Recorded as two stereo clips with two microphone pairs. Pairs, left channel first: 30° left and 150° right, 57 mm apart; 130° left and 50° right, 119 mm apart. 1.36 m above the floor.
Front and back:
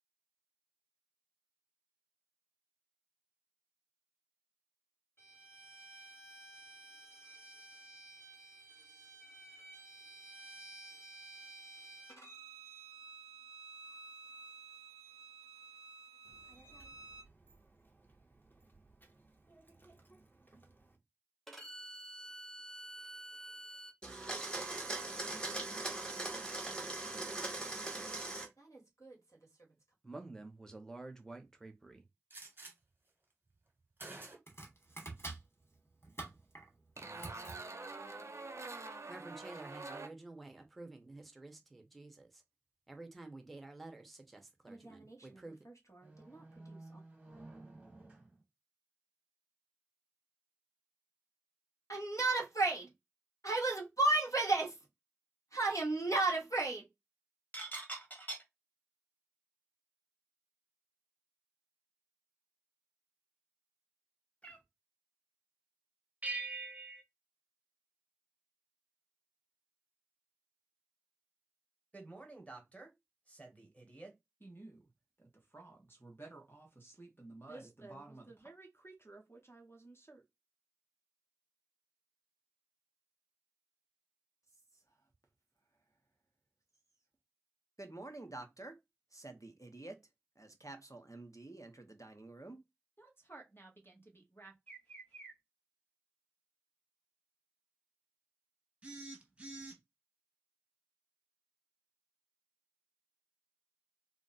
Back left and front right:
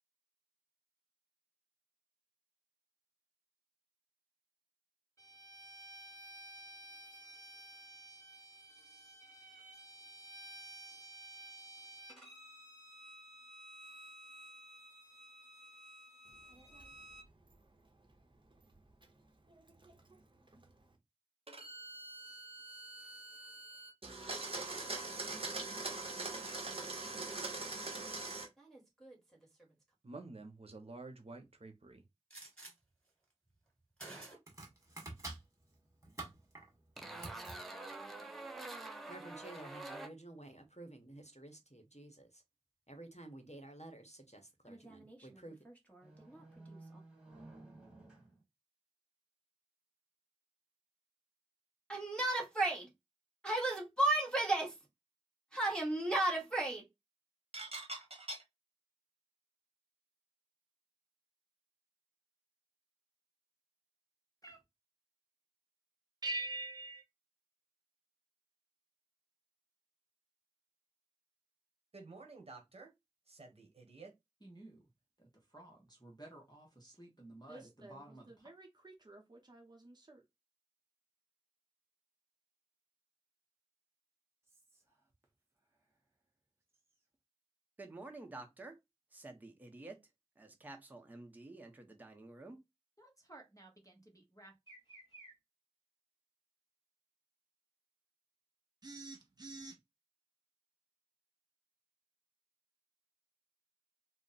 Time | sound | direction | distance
5.2 | a violin | 70° left | 1.3 m
12.1 | a violin | 40° left | 1.7 m
16.2 | a child speaking | 15° right | 0.8 m
21.5 | a violin | 55° right | 0.6 m
24.0 | a blender | 45° right | 0.9 m
28.6 | a woman speaking | 45° left | 1.4 m
30.0 | a man speaking | 45° right | 0.6 m
32.3 | a gunshot | 160° right | 1.3 m
34.5 | chopping | 10° left | 1.3 m
37.0 | a zipper | 145° right | 0.5 m
39.1 | a woman speaking | 115° left | 0.7 m
44.6 | a woman speaking | 55° left | 1.1 m
46.0 | a squeak | 125° right | 1.2 m
51.9 | a shout | 50° left | 1.2 m
57.5 | dishes clattering | 25° right | 0.9 m
64.4 | a cat meowing | 90° left | 0.7 m
66.2 | a bell | 95° right | 0.5 m
71.9 | a man speaking | 30° right | 1.0 m
74.4 | a woman speaking | 80° left | 0.8 m
77.5 | a woman speaking | 5° right | 0.6 m
84.4 | whispering | 20° left | 0.6 m
87.8 | a man speaking | 25° left | 0.7 m
93.0 | a woman speaking | 75° left | 0.9 m
94.7 | a bird | 90° left | 1.5 m
98.8 | a phone buzzing | 90° right | 0.7 m